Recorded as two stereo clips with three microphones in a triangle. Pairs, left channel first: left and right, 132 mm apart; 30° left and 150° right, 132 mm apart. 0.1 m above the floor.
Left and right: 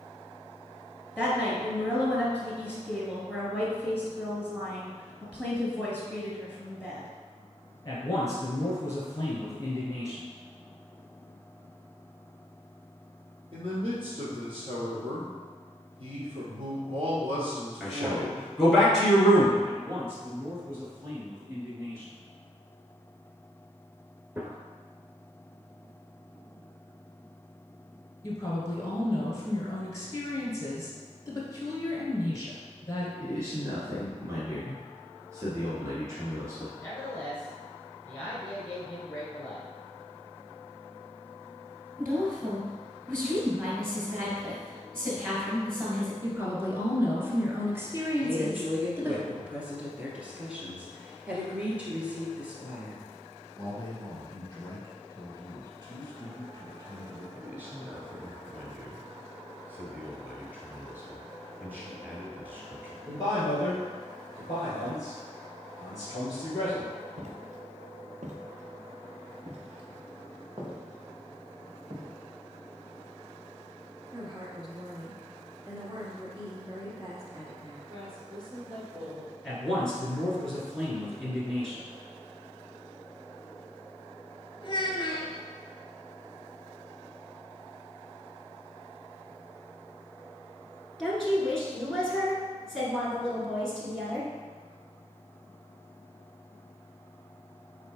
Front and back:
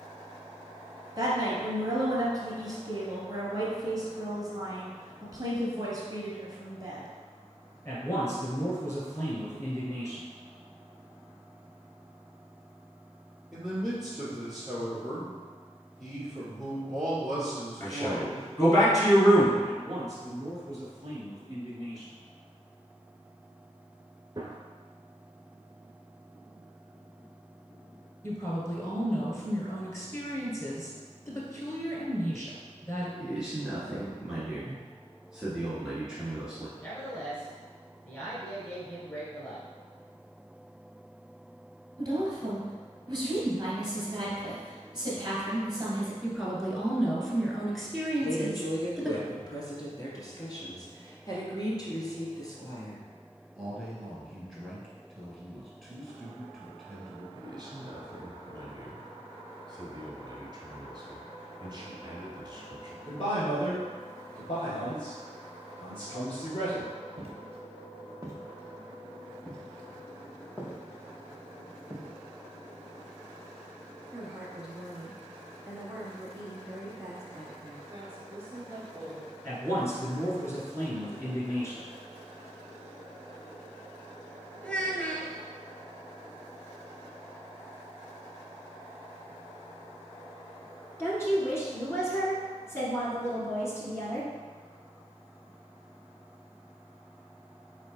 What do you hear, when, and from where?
1.2 s a woman speaking: 165° right, 1.3 m
7.8 s a man speaking: 65° left, 1.2 m
13.5 s a man speaking: 65° right, 2.0 m
17.8 s a man speaking: 5° left, 1.8 m
19.6 s a man speaking: 140° right, 1.2 m
24.4 s a gunshot: 150° right, 0.9 m
28.2 s a woman speaking: 65° left, 1.3 m
33.2 s a man speaking: 75° right, 1.4 m
36.8 s a man speaking: 45° left, 1.8 m
42.0 s a woman speaking: 145° right, 1.8 m
46.2 s a woman speaking: 60° right, 1.1 m
48.2 s a woman speaking: 15° right, 1.5 m
53.5 s a man speaking: 105° left, 1.2 m
57.3 s a man speaking: 155° right, 1.3 m
63.1 s a man speaking: 30° left, 1.8 m
67.2 s footsteps: 115° right, 1.1 m; by 72.1 s 25° right, 2.5 m
74.1 s a woman speaking: 70° right, 1.4 m
77.9 s a woman speaking: 95° right, 1.5 m
79.4 s a man speaking: 15° left, 1.3 m
84.6 s a child speaking: 105° left, 0.9 m
91.0 s a woman speaking: 10° left, 1.3 m